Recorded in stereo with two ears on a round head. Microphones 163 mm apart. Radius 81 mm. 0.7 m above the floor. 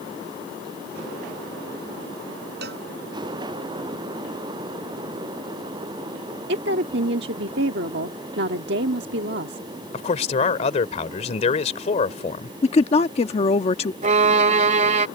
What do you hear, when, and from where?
2.6 s a cowbell: 60° right (ahead or behind)
6.5 s a woman speaking: 65° right (ahead or behind)
9.9 s a man speaking: 40° left (ahead or behind)
12.6 s a woman speaking: 35° left (ahead or behind)
14.0 s a violin: 40° right (ahead or behind)